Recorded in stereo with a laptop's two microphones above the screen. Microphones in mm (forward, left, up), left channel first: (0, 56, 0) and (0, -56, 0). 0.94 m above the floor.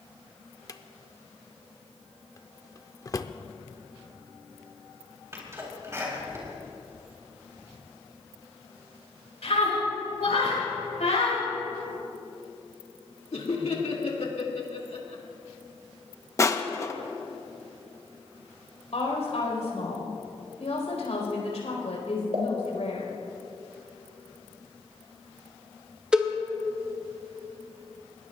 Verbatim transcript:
Ours are the small. He also tells me the chocolate is most rare.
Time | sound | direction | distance
0.7 | a drawer | 30° left (ahead or behind) | 0.6 m
5.3 | a sneeze | 25° right (ahead or behind) | 4 m
9.4 | a scream | 75° left (ahead or behind) | 4.5 m
13.3 | laughter | 65° left (ahead or behind) | 2.5 m
16.4 | crushing | 25° left (ahead or behind) | 0.8 m
18.9 | a woman speaking | 70° left (ahead or behind) | 4 m
22.3 | a pop | 75° right (ahead or behind) | 3.5 m
26.1 | a cowbell | 10° right (ahead or behind) | 2.0 m